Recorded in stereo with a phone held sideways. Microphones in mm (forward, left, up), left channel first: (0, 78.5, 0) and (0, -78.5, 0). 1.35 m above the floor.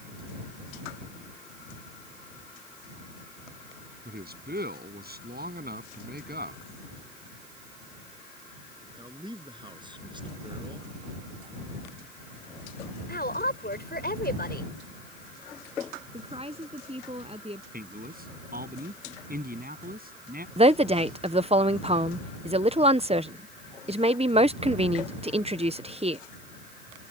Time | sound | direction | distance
4.0 | a man speaking | 85° right | ?
9.0 | a man speaking | 30° right (ahead or behind) | ?
13.1 | a woman speaking | 85° left | ?
16.1 | a woman speaking | 40° right (ahead or behind) | ?
17.7 | a man speaking | 70° right (ahead or behind) | ?
20.6 | a woman speaking | 40° right (ahead or behind) | ?